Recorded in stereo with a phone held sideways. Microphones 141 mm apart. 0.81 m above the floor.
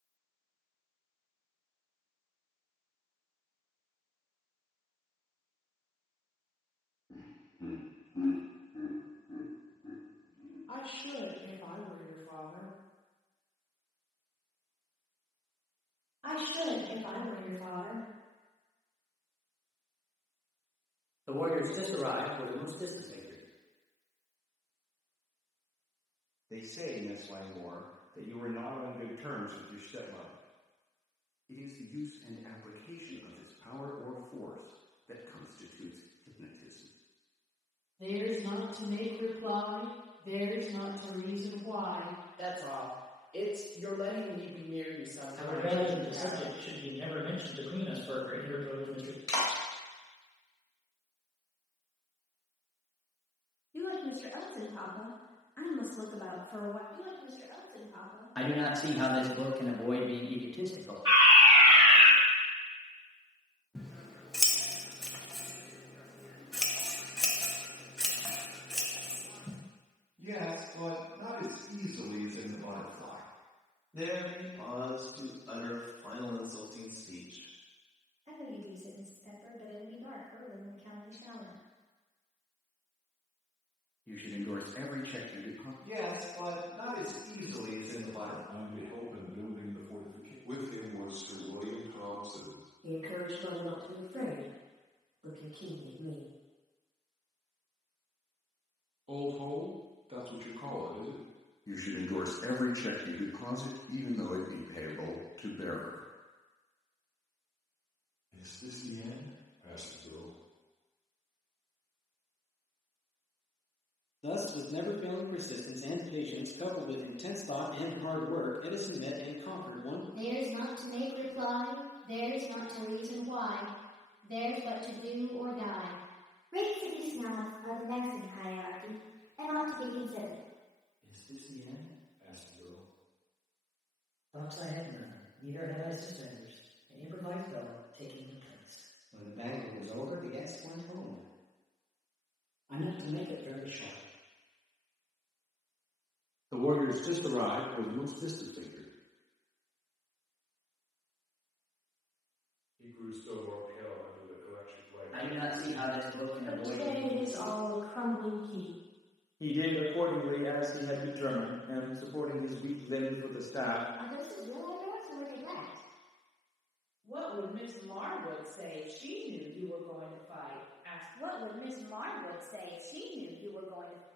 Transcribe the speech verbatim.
I should if I were your father. I should if I were your father. The warriors just arrived with the most distant figures. They say in this slang war that you were not on good terms with your stepmother. It is the use and application of this power or force that constitutes hypnotism. Theirs not to make reply, theirs not to reason why. That's all. It's you're letting me be near you sometimes. Our rebellion to the subject should be never mentioned between us for a greater religion. You like Mister Elton, Papa? I must look about for a while. You like Mister Elton, Papa? I do not see how this book can avoid being egotistical. Yes, but not as easily as in the butterfly. There he paused to utter final insulting speech. I know you decent, Missus Pepper, but it'll be dark early when the county shower. You should endorse every check you do. Yes, but not as easily as in the butterfly. I'm to help in building the fortification. With him was Sir William Thompson. He encouraged mother not to be afraid, looking keenly at me. Old hole? That's what you call it, isn't it? You should endorse every check you deposit, even though it be payable to bearer. Is this the end? asked Bill. Thus, with never-failing persistence and patience, coupled with intense thought and hard work, Edison met and conquered one. Theirs not to make reply, theirs not to reason why, theirs but to do or die. Great cities now are the next in hierarchy, and ought to be considered. Is this the end? asked Bill. Thoughts I had none, neither had I suspenders. An improvised fellow taking the place. When the banquet was over, the guests went home. I'm not to make it very short. The warriors just arrived with the most distant figure. He grew still more pale under the collection plate. I do not see how this book can avoid it. It is all a crumbling key. He did accordingly as he had determined, and supporting his weak limbs with a staff. Oh, this is real advice, so look at that. What would Miss Marwood say if she knew you were going to fight? Asked, what would Miss Marwood say if she knew you were going to fight?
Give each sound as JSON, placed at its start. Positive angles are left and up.
{"t": 7.1, "sound": "laughter", "side_deg": 30, "distance_m": 0.8}
{"t": 10.7, "sound": "a woman speaking", "side_deg": 40, "distance_m": 0.7}
{"t": 16.2, "sound": "a woman speaking", "side_deg": -45, "distance_m": 1.4}
{"t": 21.3, "sound": "a man speaking", "side_deg": -15, "distance_m": 0.9}
{"t": 26.5, "sound": "a man speaking", "side_deg": -20, "distance_m": 0.6}
{"t": 31.5, "sound": "a man speaking", "side_deg": 20, "distance_m": 0.6}
{"t": 38.0, "sound": "a woman speaking", "side_deg": -45, "distance_m": 1.9}
{"t": 42.4, "sound": "a woman speaking", "side_deg": -70, "distance_m": 1.7}
{"t": 45.4, "sound": "a man speaking", "side_deg": -10, "distance_m": 1.0}
{"t": 49.3, "sound": "a clap", "side_deg": 25, "distance_m": 0.9}
{"t": 53.7, "sound": "a woman speaking", "side_deg": 15, "distance_m": 0.7}
{"t": 56.9, "sound": "a woman speaking", "side_deg": 0, "distance_m": 1.3}
{"t": 58.4, "sound": "a man speaking", "side_deg": 5, "distance_m": 0.6}
{"t": 61.0, "sound": "a fire alarm", "side_deg": -35, "distance_m": 1.7}
{"t": 63.8, "sound": "scissors", "side_deg": 5, "distance_m": 0.6}
{"t": 70.2, "sound": "a man speaking", "side_deg": -60, "distance_m": 1.9}
{"t": 73.9, "sound": "a man speaking", "side_deg": -50, "distance_m": 1.7}
{"t": 78.3, "sound": "a woman speaking", "side_deg": -55, "distance_m": 1.3}
{"t": 84.1, "sound": "a man speaking", "side_deg": 10, "distance_m": 0.6}
{"t": 85.8, "sound": "a man speaking", "side_deg": -35, "distance_m": 1.4}
{"t": 88.5, "sound": "a man speaking", "side_deg": -75, "distance_m": 1.9}
{"t": 90.4, "sound": "a man speaking", "side_deg": -60, "distance_m": 1.8}
{"t": 92.8, "sound": "a woman speaking", "side_deg": -60, "distance_m": 1.4}
{"t": 99.1, "sound": "a woman speaking", "side_deg": -45, "distance_m": 0.8}
{"t": 101.7, "sound": "a man speaking", "side_deg": 25, "distance_m": 0.5}
{"t": 108.3, "sound": "a man speaking", "side_deg": 25, "distance_m": 1.1}
{"t": 114.2, "sound": "a man speaking", "side_deg": 50, "distance_m": 0.5}
{"t": 120.1, "sound": "a woman speaking", "side_deg": -75, "distance_m": 1.4}
{"t": 126.5, "sound": "a woman speaking", "side_deg": -25, "distance_m": 0.9}
{"t": 131.0, "sound": "a man speaking", "side_deg": -60, "distance_m": 1.6}
{"t": 134.3, "sound": "a man speaking", "side_deg": -50, "distance_m": 1.4}
{"t": 139.1, "sound": "a man speaking", "side_deg": -50, "distance_m": 0.9}
{"t": 142.7, "sound": "a man speaking", "side_deg": -70, "distance_m": 1.8}
{"t": 146.5, "sound": "a man speaking", "side_deg": -25, "distance_m": 0.8}
{"t": 152.8, "sound": "a man speaking", "side_deg": -50, "distance_m": 1.5}
{"t": 155.1, "sound": "a man speaking", "side_deg": -50, "distance_m": 1.6}
{"t": 156.5, "sound": "a woman speaking", "side_deg": 5, "distance_m": 1.2}
{"t": 159.4, "sound": "a man speaking", "side_deg": 25, "distance_m": 0.6}
{"t": 164.0, "sound": "a woman speaking", "side_deg": -25, "distance_m": 0.9}
{"t": 167.0, "sound": "a woman speaking", "side_deg": -40, "distance_m": 1.6}
{"t": 171.2, "sound": "a woman speaking", "side_deg": -20, "distance_m": 0.6}